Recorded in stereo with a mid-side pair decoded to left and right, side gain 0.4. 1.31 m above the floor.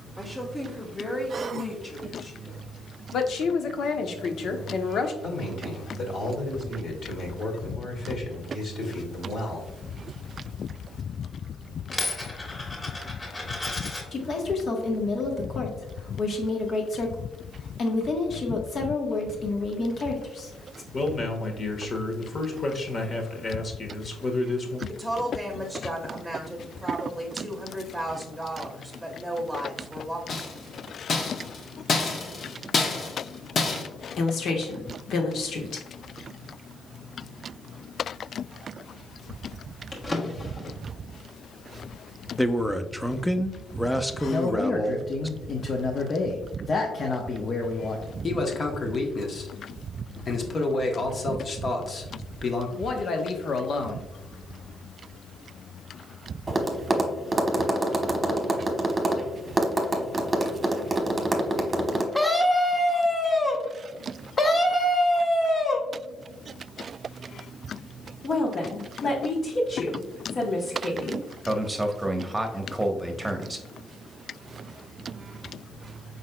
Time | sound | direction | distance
0.2 | a woman speaking | 5° left | 1.2 m
3.1 | a woman speaking | 65° left | 0.9 m
5.2 | a man speaking | 65° left | 2.5 m
11.9 | a dropped coin | 25° left | 2.0 m
14.1 | a woman speaking | 50° left | 1.4 m
20.9 | a man speaking | 40° left | 1.4 m
24.9 | a woman speaking | 5° right | 1.1 m
30.3 | a rattle | 50° left | 1.2 m
34.2 | a woman speaking | 70° left | 1.3 m
39.9 | a drawer | 30° left | 1.3 m
42.4 | a man speaking | 5° right | 0.5 m
44.3 | a man speaking | 45° left | 0.9 m
48.2 | a man speaking | 45° left | 1.2 m
52.8 | a man speaking | 55° left | 1.0 m
56.5 | tapping | 35° right | 1.0 m
62.1 | a scream | straight ahead | 1.0 m
64.4 | a scream | 35° left | 1.8 m
68.2 | a woman speaking | 45° left | 1.2 m
71.5 | a man speaking | 25° right | 1.0 m